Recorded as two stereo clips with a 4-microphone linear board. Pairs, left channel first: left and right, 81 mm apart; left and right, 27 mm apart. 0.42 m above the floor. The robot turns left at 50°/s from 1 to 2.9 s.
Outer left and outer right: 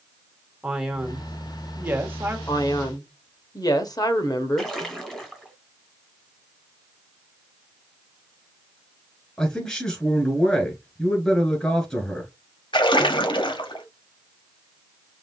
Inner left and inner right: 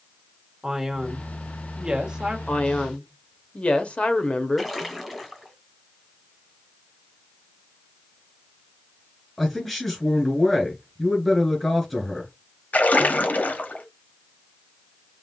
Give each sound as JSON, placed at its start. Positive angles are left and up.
{"t": 0.6, "sound": "a man speaking", "side_deg": -10, "distance_m": 1.4}
{"t": 2.5, "sound": "a man speaking", "side_deg": 45, "distance_m": 1.1}
{"t": 4.6, "sound": "a splash", "side_deg": 5, "distance_m": 1.6}
{"t": 9.4, "sound": "a man speaking", "side_deg": 10, "distance_m": 2.5}
{"t": 12.7, "sound": "a splash", "side_deg": 70, "distance_m": 1.1}